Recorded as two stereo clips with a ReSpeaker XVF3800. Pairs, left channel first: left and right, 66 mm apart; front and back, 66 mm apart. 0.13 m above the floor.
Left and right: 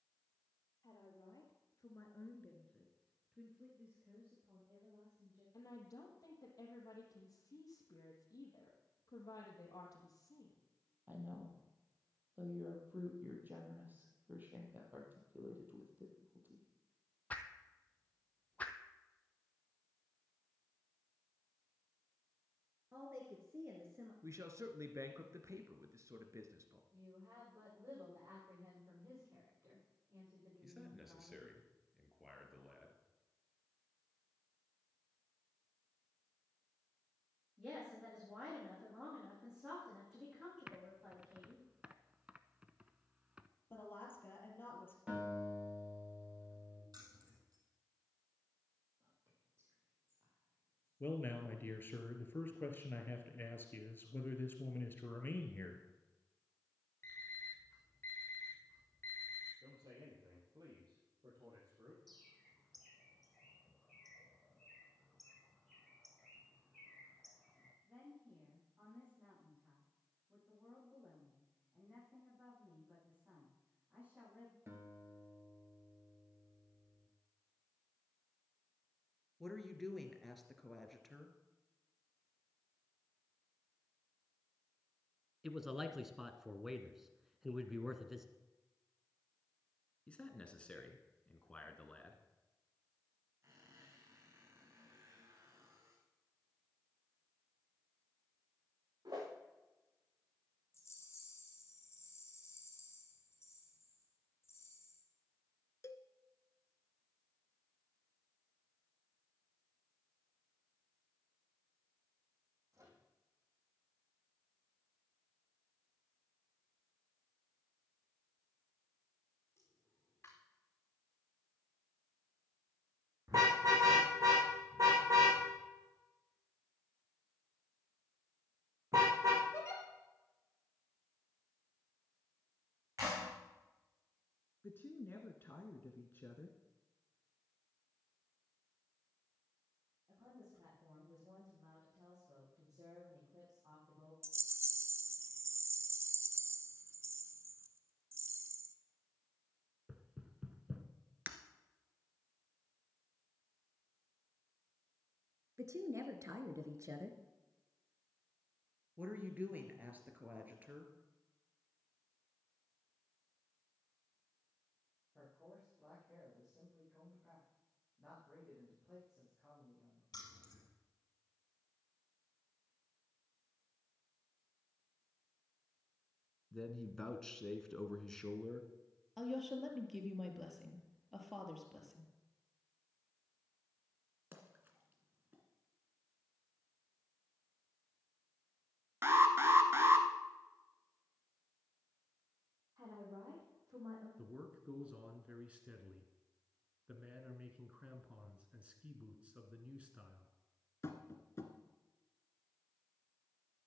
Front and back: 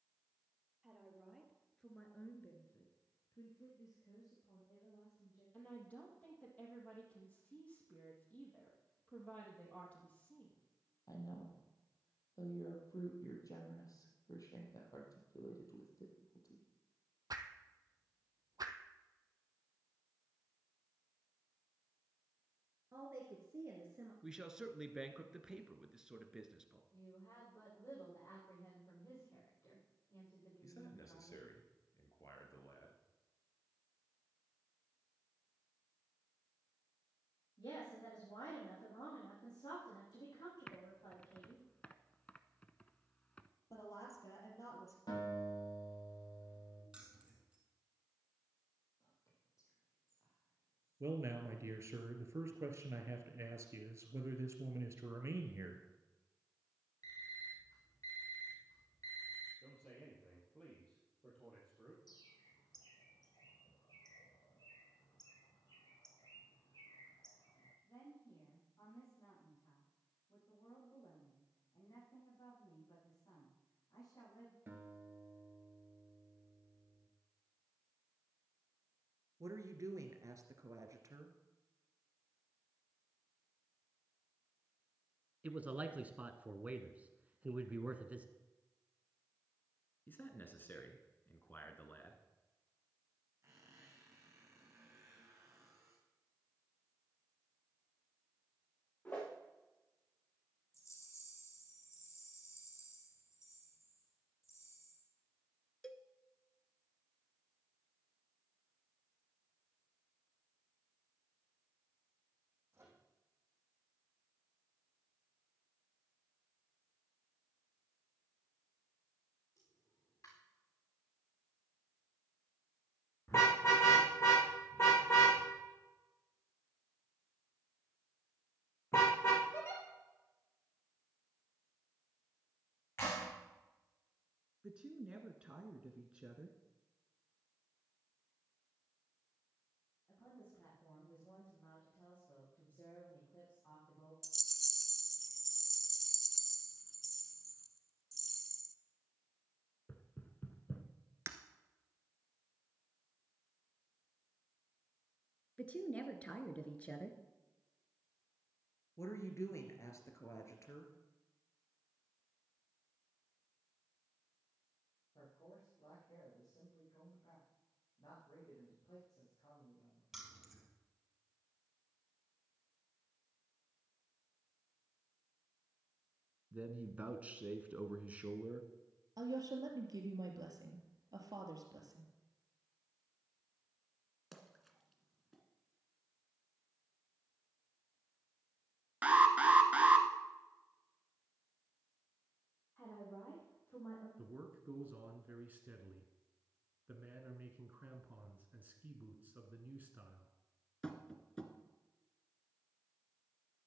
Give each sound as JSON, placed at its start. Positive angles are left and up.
{"t": 0.8, "sound": "a woman speaking", "azimuth_deg": 100, "distance_m": 3.0}
{"t": 5.5, "sound": "a woman speaking", "azimuth_deg": 65, "distance_m": 3.5}
{"t": 11.1, "sound": "a woman speaking", "azimuth_deg": -30, "distance_m": 3.5}
{"t": 17.3, "sound": "a whoosh", "azimuth_deg": 160, "distance_m": 1.0}
{"t": 22.9, "sound": "a woman speaking", "azimuth_deg": -135, "distance_m": 1.9}
{"t": 24.2, "sound": "a man speaking", "azimuth_deg": -105, "distance_m": 1.6}
{"t": 26.9, "sound": "a woman speaking", "azimuth_deg": -50, "distance_m": 9.0}
{"t": 30.6, "sound": "a man speaking", "azimuth_deg": -5, "distance_m": 2.5}
{"t": 37.6, "sound": "a woman speaking", "azimuth_deg": -10, "distance_m": 8.5}
{"t": 40.7, "sound": "typing on a keyboard", "azimuth_deg": -40, "distance_m": 0.6}
{"t": 43.7, "sound": "a woman speaking", "azimuth_deg": 35, "distance_m": 4.0}
{"t": 45.1, "sound": "a guitar", "azimuth_deg": -15, "distance_m": 8.0}
{"t": 46.9, "sound": "keys jangling", "azimuth_deg": -105, "distance_m": 3.0}
{"t": 49.0, "sound": "whispering", "azimuth_deg": -40, "distance_m": 5.0}
{"t": 51.0, "sound": "a man speaking", "azimuth_deg": 145, "distance_m": 2.0}
{"t": 57.0, "sound": "an alarm clock", "azimuth_deg": 30, "distance_m": 5.0}
{"t": 59.6, "sound": "a man speaking", "azimuth_deg": -75, "distance_m": 4.5}
{"t": 62.1, "sound": "a bird", "azimuth_deg": 0, "distance_m": 2.5}
{"t": 67.8, "sound": "a woman speaking", "azimuth_deg": -20, "distance_m": 8.0}
{"t": 74.7, "sound": "a guitar", "azimuth_deg": -130, "distance_m": 2.5}
{"t": 79.4, "sound": "a woman speaking", "azimuth_deg": 180, "distance_m": 1.8}
{"t": 85.4, "sound": "a man speaking", "azimuth_deg": -165, "distance_m": 1.1}
{"t": 90.1, "sound": "a man speaking", "azimuth_deg": 30, "distance_m": 1.5}
{"t": 93.4, "sound": "a squeak", "azimuth_deg": -135, "distance_m": 5.0}
{"t": 99.0, "sound": "a whoosh", "azimuth_deg": -65, "distance_m": 3.5}
{"t": 100.7, "sound": "a rattle", "azimuth_deg": 40, "distance_m": 4.5}
{"t": 105.8, "sound": "a cowbell", "azimuth_deg": 75, "distance_m": 0.9}
{"t": 112.7, "sound": "a microwave", "azimuth_deg": -130, "distance_m": 4.5}
{"t": 119.6, "sound": "a pop", "azimuth_deg": 35, "distance_m": 4.5}
{"t": 123.3, "sound": "a car horn", "azimuth_deg": -50, "distance_m": 5.0}
{"t": 129.5, "sound": "a giggle", "azimuth_deg": 45, "distance_m": 4.0}
{"t": 133.0, "sound": "a clap", "azimuth_deg": -50, "distance_m": 7.0}
{"t": 134.6, "sound": "a woman speaking", "azimuth_deg": 115, "distance_m": 1.3}
{"t": 140.1, "sound": "a woman speaking", "azimuth_deg": -60, "distance_m": 7.0}
{"t": 144.2, "sound": "a rattle", "azimuth_deg": -85, "distance_m": 0.5}
{"t": 149.9, "sound": "knocking", "azimuth_deg": -25, "distance_m": 1.3}
{"t": 151.3, "sound": "breaking glass", "azimuth_deg": -150, "distance_m": 1.3}
{"t": 155.6, "sound": "a woman speaking", "azimuth_deg": -65, "distance_m": 1.6}
{"t": 159.0, "sound": "a woman speaking", "azimuth_deg": -30, "distance_m": 2.5}
{"t": 165.2, "sound": "a man speaking", "azimuth_deg": -5, "distance_m": 6.5}
{"t": 170.1, "sound": "keys jangling", "azimuth_deg": 95, "distance_m": 2.5}
{"t": 176.5, "sound": "a man speaking", "azimuth_deg": 160, "distance_m": 1.2}
{"t": 179.2, "sound": "a woman speaking", "azimuth_deg": 180, "distance_m": 2.5}
{"t": 184.3, "sound": "a splash", "azimuth_deg": -85, "distance_m": 1.8}
{"t": 189.0, "sound": "an alarm", "azimuth_deg": -120, "distance_m": 1.2}
{"t": 192.8, "sound": "a woman speaking", "azimuth_deg": -60, "distance_m": 5.5}
{"t": 194.2, "sound": "a man speaking", "azimuth_deg": -145, "distance_m": 1.5}
{"t": 200.8, "sound": "tapping", "azimuth_deg": 70, "distance_m": 1.5}